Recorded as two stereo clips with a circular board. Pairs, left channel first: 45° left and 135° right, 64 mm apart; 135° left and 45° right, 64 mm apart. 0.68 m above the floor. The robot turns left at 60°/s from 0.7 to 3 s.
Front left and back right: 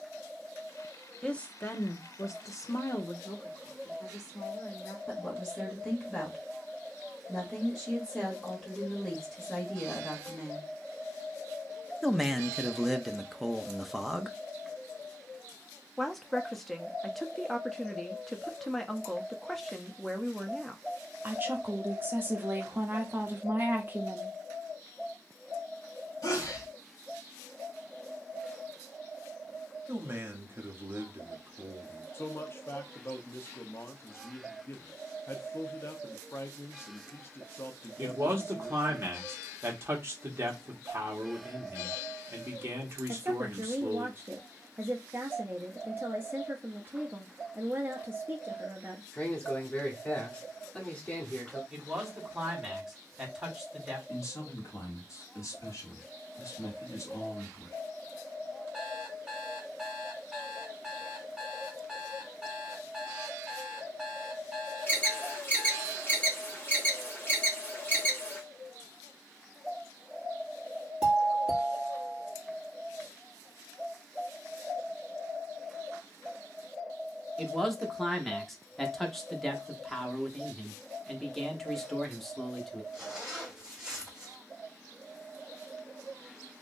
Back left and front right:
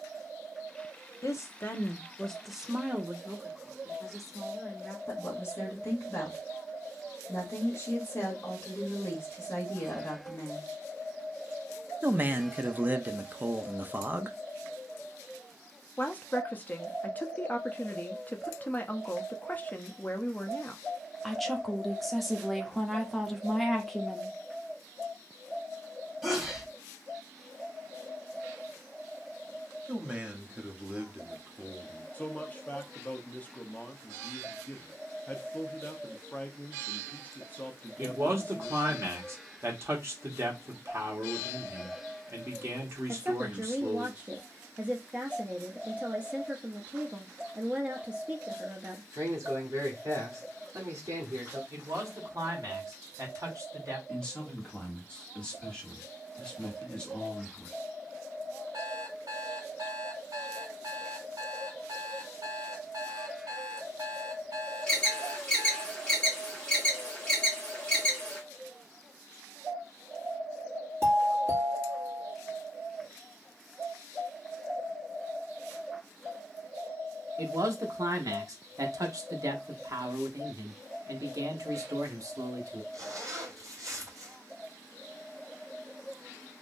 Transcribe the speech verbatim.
This then was to smile with Robert. It was a smaller and rapid. What was there to think about? Nothing that she had said utterly released his idea about the man. No man could have lived in the cold and the fog. Whilst breakfasting, I took the opportunity to put to my uncle the question where we were now. I chuckled excessively when I thought of my acumen. No man could have lived in the cold. So much fact about Miss Grammont as you had given had floated up in fragments and pieced itself together. It was the climax that touched the depth of power within him and began to restore him slowly. I watched it, as if fascinated, until I sent her from the table and went out to speak to her about it. Train is going very fast. Let me stand here till... It was the climax that touched the depth. In southern climates, especially, this method is all liquid. It was the climax that touched the depth of power within him and began to restore him slowly to it.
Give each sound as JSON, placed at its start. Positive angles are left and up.
{"t": 1.2, "sound": "a woman speaking", "azimuth_deg": 120, "distance_m": 0.8}
{"t": 3.2, "sound": "a woman speaking", "azimuth_deg": 50, "distance_m": 1.5}
{"t": 5.1, "sound": "a woman speaking", "azimuth_deg": 125, "distance_m": 1.3}
{"t": 12.0, "sound": "a man speaking", "azimuth_deg": -45, "distance_m": 0.5}
{"t": 16.0, "sound": "a woman speaking", "azimuth_deg": 125, "distance_m": 0.6}
{"t": 21.2, "sound": "a woman speaking", "azimuth_deg": -135, "distance_m": 0.9}
{"t": 26.2, "sound": "a sneeze", "azimuth_deg": 40, "distance_m": 2.0}
{"t": 29.9, "sound": "a man speaking", "azimuth_deg": -105, "distance_m": 1.0}
{"t": 32.1, "sound": "a man speaking", "azimuth_deg": 80, "distance_m": 0.7}
{"t": 38.0, "sound": "a man speaking", "azimuth_deg": -85, "distance_m": 1.3}
{"t": 43.1, "sound": "a woman speaking", "azimuth_deg": -95, "distance_m": 0.6}
{"t": 49.1, "sound": "a man speaking", "azimuth_deg": -25, "distance_m": 1.4}
{"t": 51.7, "sound": "a man speaking", "azimuth_deg": -55, "distance_m": 2.5}
{"t": 54.1, "sound": "a man speaking", "azimuth_deg": 65, "distance_m": 1.6}
{"t": 58.7, "sound": "an alarm clock", "azimuth_deg": -55, "distance_m": 2.0}
{"t": 64.9, "sound": "an alarm", "azimuth_deg": 70, "distance_m": 1.7}
{"t": 71.0, "sound": "a doorbell", "azimuth_deg": -65, "distance_m": 2.0}
{"t": 77.4, "sound": "a man speaking", "azimuth_deg": -40, "distance_m": 1.0}
{"t": 82.9, "sound": "a zipper", "azimuth_deg": -60, "distance_m": 2.5}